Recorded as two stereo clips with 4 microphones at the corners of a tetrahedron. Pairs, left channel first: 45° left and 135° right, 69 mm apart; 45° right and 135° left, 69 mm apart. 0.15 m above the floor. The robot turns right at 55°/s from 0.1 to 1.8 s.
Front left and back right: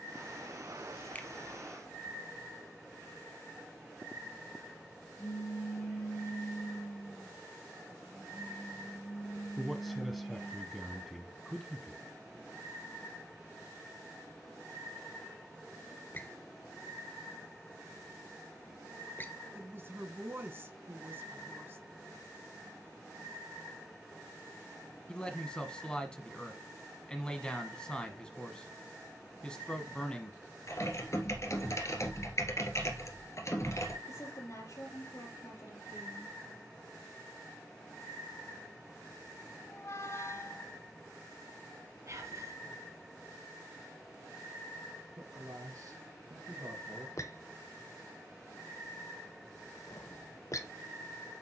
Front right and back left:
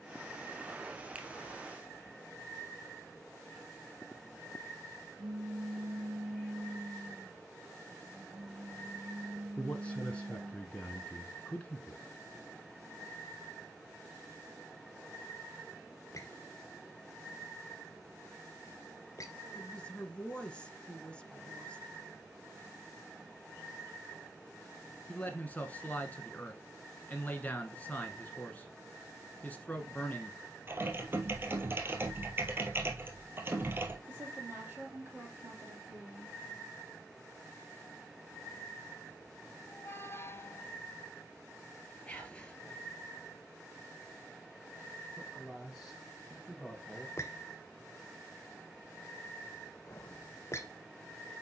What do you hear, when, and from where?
1.1 s a finger snap: 85° left, 1.0 m; by 1.3 s 95° left, 1.0 m
5.2 s a pop: 90° left, 4.5 m
9.6 s a man speaking: 50° right, 1.0 m
16.1 s a squeak: 15° right, 0.7 m
19.5 s a woman speaking: 105° right, 1.6 m
25.1 s a man speaking: 20° right, 1.2 m
30.7 s typing on a keyboard: 85° left, 1.7 m
34.1 s a woman speaking: 75° left, 5 m
39.7 s a squeak: straight ahead, 0.6 m
42.1 s whispering: 110° right, 2.5 m
45.2 s a man speaking: 145° right, 4 m
47.2 s a squeak: 5° left, 0.7 m